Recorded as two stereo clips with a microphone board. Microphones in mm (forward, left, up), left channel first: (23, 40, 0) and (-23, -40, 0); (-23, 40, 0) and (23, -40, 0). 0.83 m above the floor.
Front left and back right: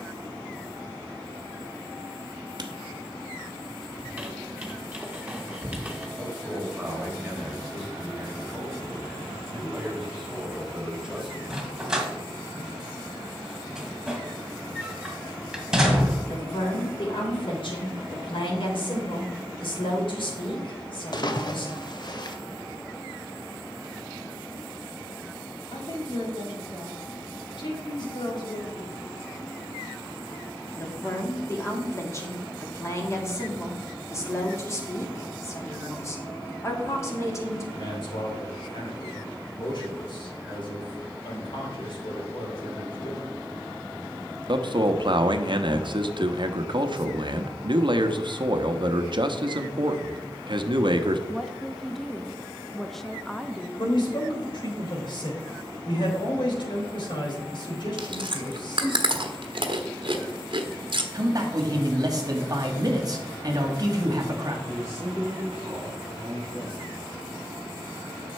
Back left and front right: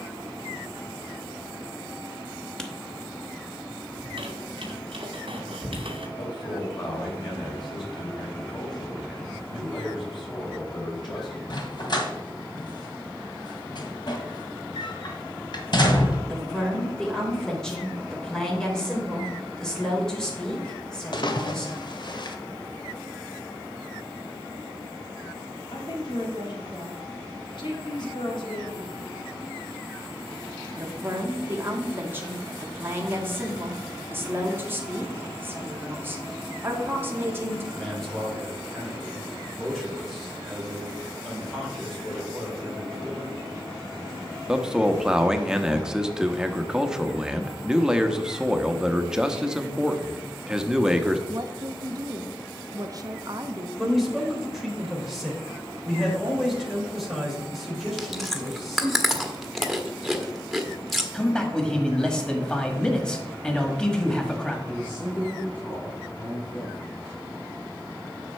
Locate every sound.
2.6 s writing: 160° right, 0.9 m
4.0 s a squeak: 40° right, 2 m
6.2 s a man speaking: 155° left, 3.5 m
11.5 s a dog barking: 155° left, 1.6 m
16.3 s a woman speaking: 35° left, 3 m
21.1 s a splash: 90° left, 1.0 m
25.7 s a woman speaking: 90° left, 2.5 m
30.8 s a woman speaking: 5° left, 2.0 m
37.7 s a man speaking: 30° left, 2.5 m
44.5 s a man speaking: 140° right, 0.9 m
51.3 s a woman speaking: 30° right, 0.8 m
53.8 s a man speaking: 30° left, 3.5 m
58.0 s chewing: 150° right, 1.1 m
61.1 s a man speaking: 160° right, 1.8 m
64.7 s a man speaking: straight behind, 3 m